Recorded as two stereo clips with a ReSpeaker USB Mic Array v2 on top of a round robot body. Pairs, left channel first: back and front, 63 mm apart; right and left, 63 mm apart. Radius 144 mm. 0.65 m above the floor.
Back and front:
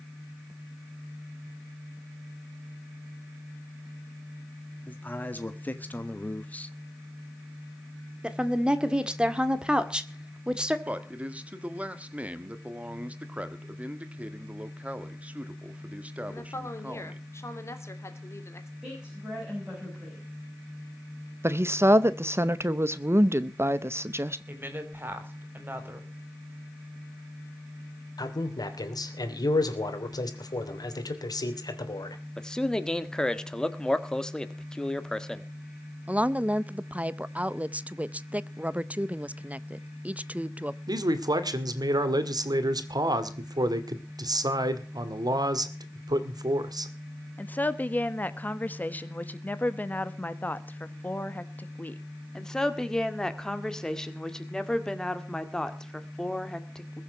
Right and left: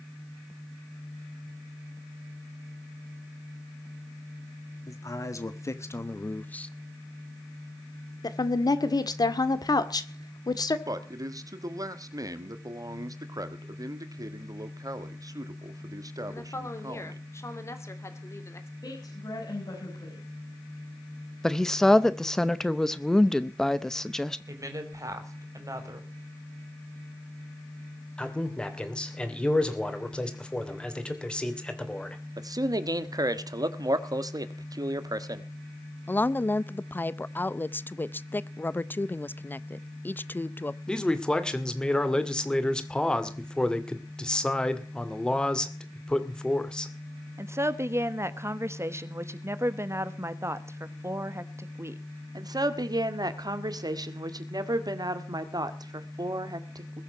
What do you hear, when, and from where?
4.9 s a man speaking: 115° right, 2 m; by 6.8 s 145° right, 0.9 m
8.2 s a woman speaking: 75° right, 1.8 m
10.9 s a man speaking: 70° left, 1.8 m
16.3 s a woman speaking: 135° right, 3 m
18.8 s a woman speaking: 75° right, 6.5 m
21.4 s a woman speaking: 10° right, 1.1 m
24.5 s a woman speaking: 55° left, 3.5 m
28.2 s a man speaking: 165° right, 3 m
32.4 s a man speaking: 100° left, 1.7 m
36.1 s a woman speaking: 50° right, 0.8 m
40.9 s a man speaking: 10° right, 2.0 m
47.4 s a woman speaking: 125° left, 1.6 m
52.4 s a woman speaking: 100° left, 1.9 m